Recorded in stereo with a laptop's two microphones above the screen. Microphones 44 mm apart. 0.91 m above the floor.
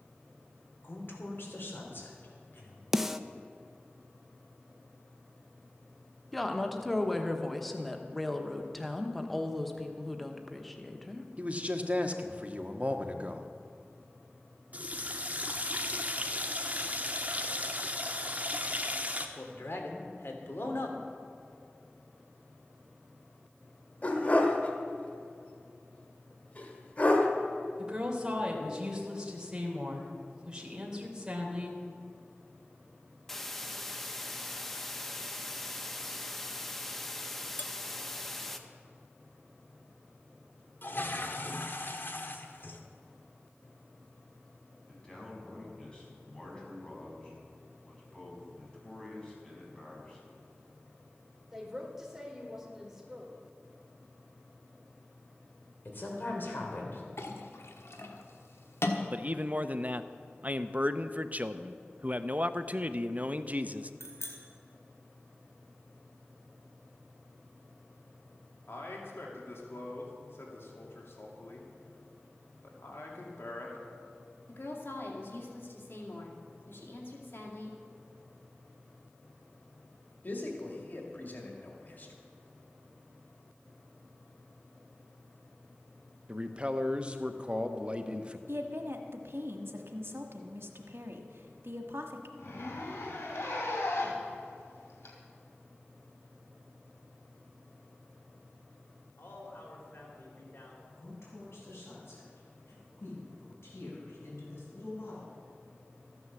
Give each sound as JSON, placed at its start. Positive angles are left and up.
{"t": 0.8, "sound": "a woman speaking", "side_deg": 55, "distance_m": 3.0}
{"t": 2.9, "sound": "a snare drum", "side_deg": -5, "distance_m": 0.6}
{"t": 6.3, "sound": "a woman speaking", "side_deg": 5, "distance_m": 1.0}
{"t": 11.4, "sound": "a man speaking", "side_deg": -30, "distance_m": 1.4}
{"t": 14.7, "sound": "a running tap", "side_deg": -35, "distance_m": 1.2}
{"t": 19.4, "sound": "a man speaking", "side_deg": 65, "distance_m": 2.5}
{"t": 24.0, "sound": "a dog barking", "side_deg": 40, "distance_m": 1.4}
{"t": 27.8, "sound": "a woman speaking", "side_deg": -20, "distance_m": 3.0}
{"t": 33.3, "sound": "a hiss", "side_deg": 10, "distance_m": 0.7}
{"t": 37.6, "sound": "dishes clattering", "side_deg": 45, "distance_m": 1.0}
{"t": 40.8, "sound": "a toilet flushing", "side_deg": 50, "distance_m": 1.3}
{"t": 44.9, "sound": "a man speaking", "side_deg": 20, "distance_m": 6.0}
{"t": 51.5, "sound": "a woman speaking", "side_deg": -10, "distance_m": 4.0}
{"t": 55.9, "sound": "a woman speaking", "side_deg": 55, "distance_m": 3.0}
{"t": 57.2, "sound": "a clink", "side_deg": 75, "distance_m": 1.4}
{"t": 59.1, "sound": "a man speaking", "side_deg": -35, "distance_m": 0.7}
{"t": 64.0, "sound": "a bicycle bell", "side_deg": 80, "distance_m": 2.0}
{"t": 68.7, "sound": "a man speaking", "side_deg": 65, "distance_m": 2.5}
{"t": 74.5, "sound": "a woman speaking", "side_deg": 65, "distance_m": 2.0}
{"t": 80.2, "sound": "a man speaking", "side_deg": 50, "distance_m": 2.0}
{"t": 86.3, "sound": "a man speaking", "side_deg": -25, "distance_m": 0.8}
{"t": 88.5, "sound": "a woman speaking", "side_deg": -60, "distance_m": 1.3}
{"t": 92.4, "sound": "a zipper", "side_deg": 85, "distance_m": 2.5}
{"t": 99.2, "sound": "a man speaking", "side_deg": 70, "distance_m": 3.0}
{"t": 101.0, "sound": "a woman speaking", "side_deg": 75, "distance_m": 6.5}